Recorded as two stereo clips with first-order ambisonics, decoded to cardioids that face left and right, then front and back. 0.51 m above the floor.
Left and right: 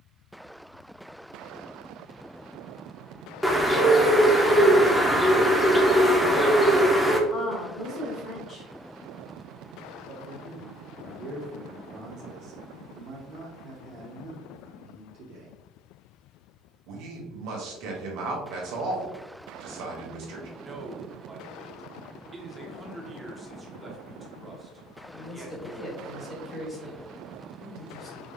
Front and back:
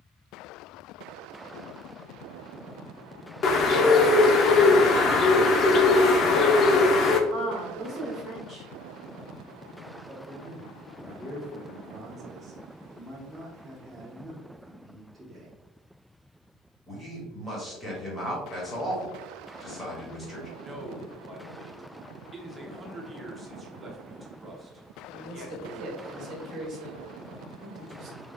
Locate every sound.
3.4 s a bird: 5° left, 0.6 m
7.3 s a woman speaking: 135° left, 1.5 m
10.1 s a man speaking: 100° right, 1.0 m
16.9 s a man speaking: 75° right, 1.7 m
20.6 s a man speaking: 135° right, 0.8 m
25.1 s a man speaking: 160° left, 1.4 m